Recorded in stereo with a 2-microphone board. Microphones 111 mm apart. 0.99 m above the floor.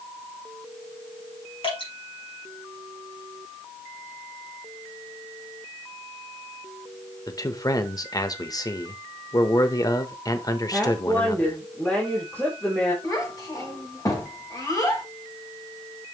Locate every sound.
1.6 s dripping: 50° left (ahead or behind), 6 m
7.3 s a man speaking: 35° left (ahead or behind), 1.1 m
10.7 s a woman speaking: 10° left (ahead or behind), 3.5 m
13.0 s a child speaking: 35° left (ahead or behind), 5.5 m